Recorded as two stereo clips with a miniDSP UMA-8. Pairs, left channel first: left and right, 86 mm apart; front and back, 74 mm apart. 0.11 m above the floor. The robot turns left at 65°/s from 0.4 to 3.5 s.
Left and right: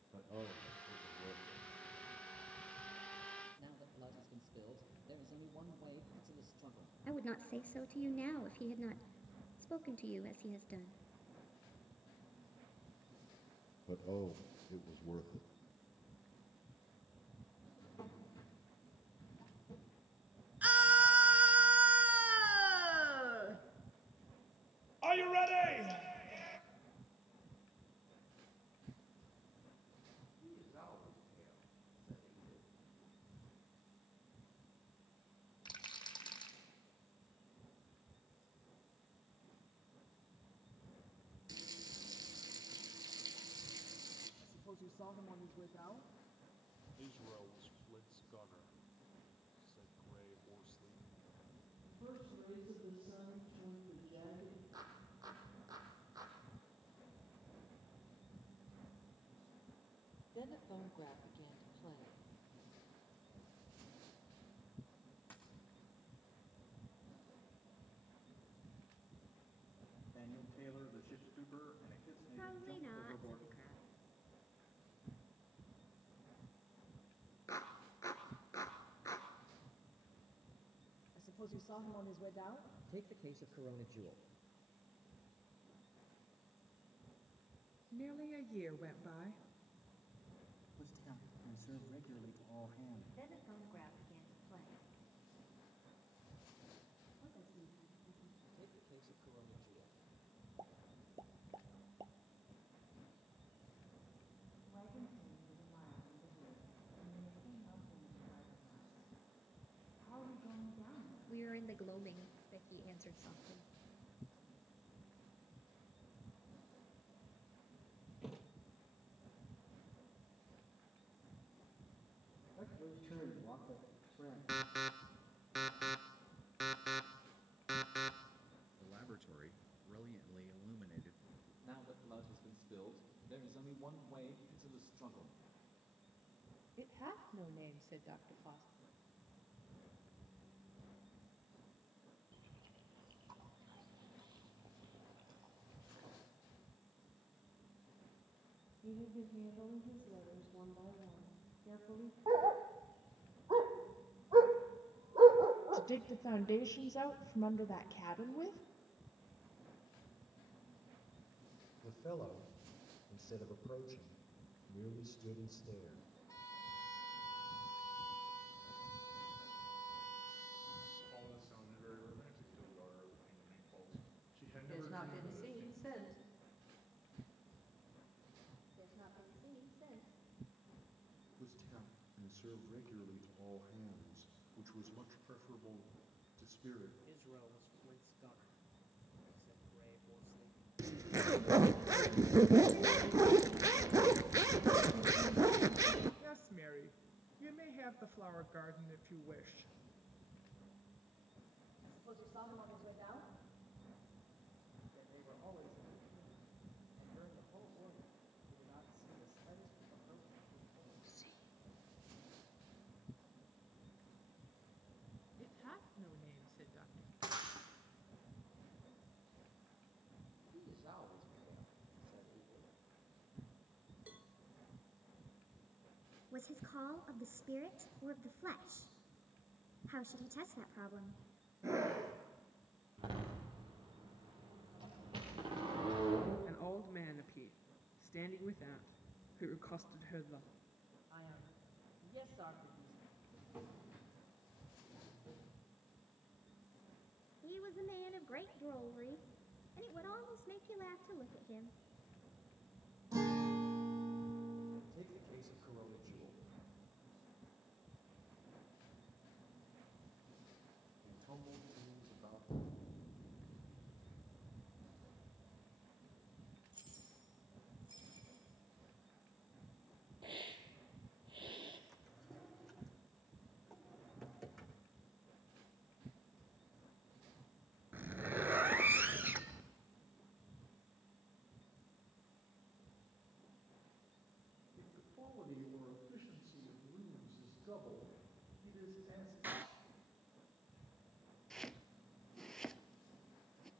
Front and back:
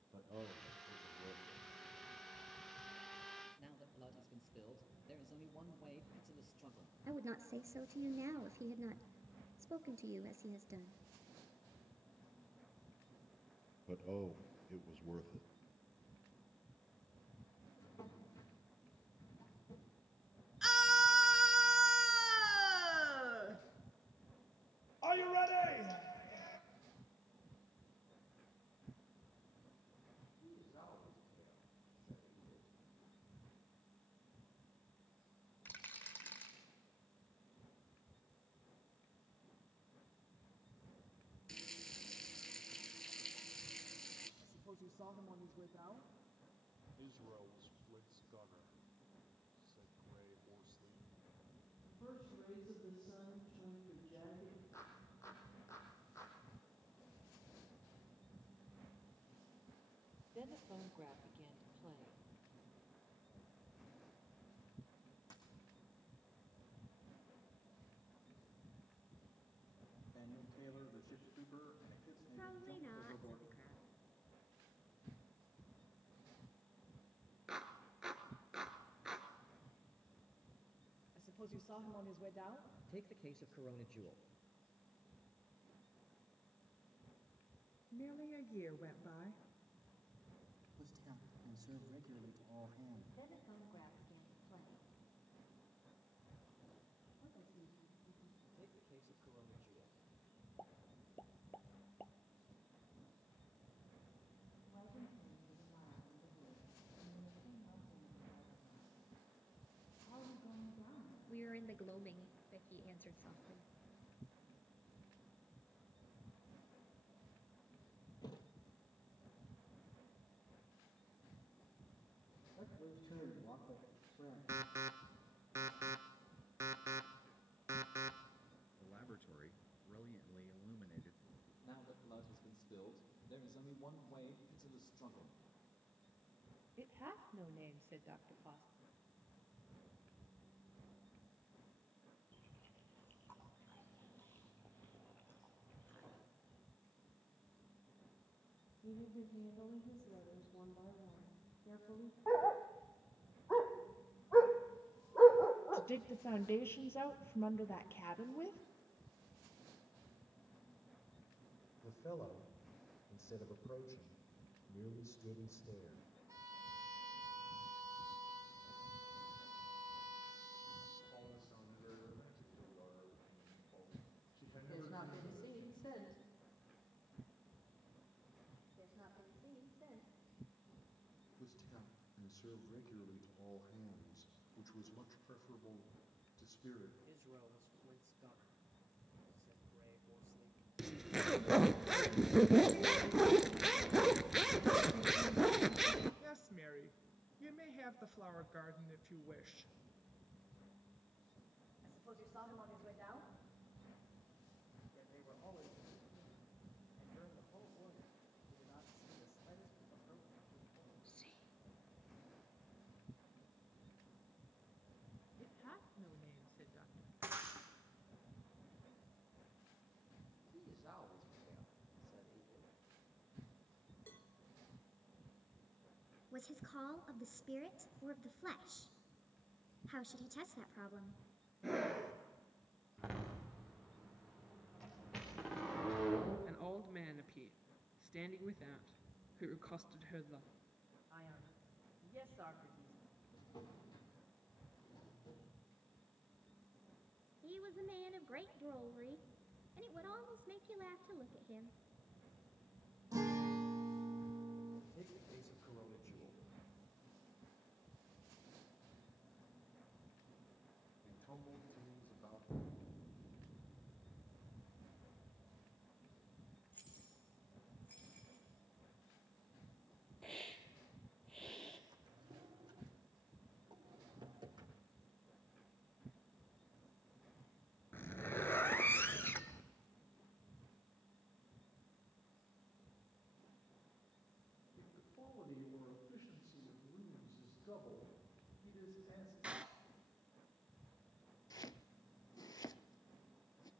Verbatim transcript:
But oh, this is worth it. Now that blood has been spilled, there is only one way back to the struggle. I would not say so to you now if he had not spoken to you as he has done. But oh, it was worth it. Oh! Are you ready? You saw him on his way out? Israel's Flint's gunner, said Gray hoarsely. First rays of the sun turned the jagged. Then the phonograph began to play. Daniel Taylor, the ship's trooper, and Eclipse Navy Probably not, overboard. Said the crab. I suppose you saw him on his way down? Take the case of Corona Jewel. Nearly a year went by. Was tapped and served regularly to all hands. Then the phonograph began to play. What does he have? Take the case of Corona Jewel. Wagon train was a mile in the woods, and there was still nothing in the wagon now. How are we going down? We are in the gloaming, Becky answered softly. Let's turn and walk like friends. The laboratory, brilliantly illuminated. Now that blood has been spilled, there is only one way into the struggle. It hath no name, said Doctor Foster. He had been handling his letters one by one, carefully to dig the foundations out from under that cabin with? The fellow, instead of approaching, merely stood and stared. Paula sounded very romantic to the daughter of the King of Meatballs. She had never not been seen since. There's not been seen since. Was tapped and served regularly to all hands, which was much preferable to spirit. Israel's Flint's gunner, said Gray hoarsely. Yes, Mary. You may have the flower garden if you wish. I suppose you saw him on his way down? Yet they were always between them, and during the whole voyage, we did not see the slightest approach to the pole. See. It hath no name, said Doctor He is always pale, said Edith. Was his call of the spirit or of the flesh? How should he test that problem? An old man appeared, standing without, who accosted her thus. I am. Yes, Socrates. He was a man of great drollery, and it would almost make you laugh to look at him. Take the case of Corona Jewel. A tumbled teams about them. Quality or efficiency of rooms is double, it is as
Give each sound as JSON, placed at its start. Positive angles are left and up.
{"t": 0.1, "sound": "a man speaking", "azimuth_deg": -150, "distance_m": 4.0}
{"t": 3.6, "sound": "a man speaking", "azimuth_deg": -90, "distance_m": 2.5}
{"t": 7.1, "sound": "a woman speaking", "azimuth_deg": 155, "distance_m": 1.5}
{"t": 13.9, "sound": "a man speaking", "azimuth_deg": 85, "distance_m": 1.6}
{"t": 17.8, "sound": "a drawer", "azimuth_deg": 35, "distance_m": 3.5}
{"t": 20.6, "sound": "a scream", "azimuth_deg": -110, "distance_m": 1.4}
{"t": 25.0, "sound": "a shout", "azimuth_deg": 0, "distance_m": 1.8}
{"t": 30.4, "sound": "a woman speaking", "azimuth_deg": -15, "distance_m": 9.0}
{"t": 35.6, "sound": "a rattle", "azimuth_deg": 60, "distance_m": 3.5}
{"t": 41.5, "sound": "a running tap", "azimuth_deg": -80, "distance_m": 1.5}
{"t": 44.4, "sound": "a woman speaking", "azimuth_deg": 135, "distance_m": 3.5}
{"t": 47.0, "sound": "a man speaking", "azimuth_deg": 170, "distance_m": 2.5}
{"t": 51.9, "sound": "a woman speaking", "azimuth_deg": -65, "distance_m": 10.0}
{"t": 54.7, "sound": "a clap", "azimuth_deg": -50, "distance_m": 4.0}
{"t": 60.4, "sound": "a woman speaking", "azimuth_deg": 110, "distance_m": 3.5}
{"t": 65.3, "sound": "a dropped coin", "azimuth_deg": 20, "distance_m": 3.0}
{"t": 70.1, "sound": "a man speaking", "azimuth_deg": 30, "distance_m": 5.0}
{"t": 72.4, "sound": "a woman speaking", "azimuth_deg": 30, "distance_m": 1.3}
{"t": 77.5, "sound": "a clap", "azimuth_deg": 100, "distance_m": 1.7}
{"t": 81.2, "sound": "a woman speaking", "azimuth_deg": 75, "distance_m": 3.0}
{"t": 82.9, "sound": "a man speaking", "azimuth_deg": -80, "distance_m": 1.4}
{"t": 87.9, "sound": "a woman speaking", "azimuth_deg": 0, "distance_m": 1.5}
{"t": 90.8, "sound": "a man speaking", "azimuth_deg": 150, "distance_m": 4.5}
{"t": 93.2, "sound": "a woman speaking", "azimuth_deg": 10, "distance_m": 6.5}
{"t": 97.2, "sound": "a woman speaking", "azimuth_deg": 5, "distance_m": 7.5}
{"t": 98.5, "sound": "a man speaking", "azimuth_deg": -120, "distance_m": 4.5}
{"t": 100.6, "sound": "a pop", "azimuth_deg": -65, "distance_m": 0.7}
{"t": 104.7, "sound": "a woman speaking", "azimuth_deg": 15, "distance_m": 6.5}
{"t": 111.3, "sound": "a woman speaking", "azimuth_deg": 50, "distance_m": 1.5}
{"t": 118.2, "sound": "a thud", "azimuth_deg": -5, "distance_m": 1.4}
{"t": 122.6, "sound": "a man speaking", "azimuth_deg": 20, "distance_m": 6.0}
{"t": 124.5, "sound": "an alarm", "azimuth_deg": 180, "distance_m": 1.0}
{"t": 128.8, "sound": "a man speaking", "azimuth_deg": -15, "distance_m": 1.1}
{"t": 131.6, "sound": "a man speaking", "azimuth_deg": -15, "distance_m": 5.0}
{"t": 136.8, "sound": "a woman speaking", "azimuth_deg": -130, "distance_m": 2.0}
{"t": 142.3, "sound": "chewing", "azimuth_deg": -60, "distance_m": 3.5}
{"t": 148.8, "sound": "a woman speaking", "azimuth_deg": -20, "distance_m": 3.5}
{"t": 152.3, "sound": "a dog barking", "azimuth_deg": -75, "distance_m": 1.5}
{"t": 155.7, "sound": "a woman speaking", "azimuth_deg": 50, "distance_m": 2.0}
{"t": 161.8, "sound": "a man speaking", "azimuth_deg": 45, "distance_m": 4.0}
{"t": 166.3, "sound": "a violin", "azimuth_deg": 140, "distance_m": 4.5}
{"t": 171.1, "sound": "a man speaking", "azimuth_deg": -5, "distance_m": 10.0}
{"t": 174.7, "sound": "a woman speaking", "azimuth_deg": 5, "distance_m": 6.5}
{"t": 178.8, "sound": "a woman speaking", "azimuth_deg": -110, "distance_m": 4.5}
{"t": 181.4, "sound": "a man speaking", "azimuth_deg": -35, "distance_m": 4.0}
{"t": 187.1, "sound": "a man speaking", "azimuth_deg": -140, "distance_m": 2.5}
{"t": 190.8, "sound": "a zipper", "azimuth_deg": -100, "distance_m": 0.6}
{"t": 196.2, "sound": "a woman speaking", "azimuth_deg": -105, "distance_m": 1.3}
{"t": 201.8, "sound": "a woman speaking", "azimuth_deg": -95, "distance_m": 8.0}
{"t": 204.9, "sound": "a man speaking", "azimuth_deg": -55, "distance_m": 6.0}
{"t": 211.0, "sound": "whispering", "azimuth_deg": 70, "distance_m": 1.5}
{"t": 215.4, "sound": "a woman speaking", "azimuth_deg": 20, "distance_m": 1.1}
{"t": 217.2, "sound": "breaking glass", "azimuth_deg": -120, "distance_m": 4.0}
{"t": 220.5, "sound": "a woman speaking", "azimuth_deg": -90, "distance_m": 4.5}
{"t": 224.1, "sound": "a cowbell", "azimuth_deg": -35, "distance_m": 1.1}
{"t": 226.3, "sound": "a woman speaking", "azimuth_deg": -85, "distance_m": 1.2}
{"t": 231.6, "sound": "a scream", "azimuth_deg": -95, "distance_m": 2.0}
{"t": 233.0, "sound": "a door slam", "azimuth_deg": -85, "distance_m": 9.0}
{"t": 236.4, "sound": "a woman speaking", "azimuth_deg": 105, "distance_m": 1.2}
{"t": 241.1, "sound": "a man speaking", "azimuth_deg": -120, "distance_m": 5.0}
{"t": 243.3, "sound": "a drawer", "azimuth_deg": -20, "distance_m": 5.5}
{"t": 247.4, "sound": "a woman speaking", "azimuth_deg": 125, "distance_m": 1.3}
{"t": 253.1, "sound": "a guitar", "azimuth_deg": -140, "distance_m": 4.0}
{"t": 254.9, "sound": "a man speaking", "azimuth_deg": -50, "distance_m": 6.0}
{"t": 261.0, "sound": "a man speaking", "azimuth_deg": -70, "distance_m": 5.0}
{"t": 262.5, "sound": "an explosion", "azimuth_deg": 65, "distance_m": 0.9}
{"t": 266.7, "sound": "keys jangling", "azimuth_deg": -70, "distance_m": 6.0}
{"t": 270.2, "sound": "a hiss", "azimuth_deg": -85, "distance_m": 2.5}
{"t": 271.9, "sound": "a drawer", "azimuth_deg": 175, "distance_m": 2.5}
{"t": 277.9, "sound": "a zipper", "azimuth_deg": -40, "distance_m": 0.8}
{"t": 284.8, "sound": "a man speaking", "azimuth_deg": -40, "distance_m": 9.5}
{"t": 289.4, "sound": "a door slam", "azimuth_deg": -125, "distance_m": 1.2}
{"t": 291.5, "sound": "chopping", "azimuth_deg": 5, "distance_m": 0.6}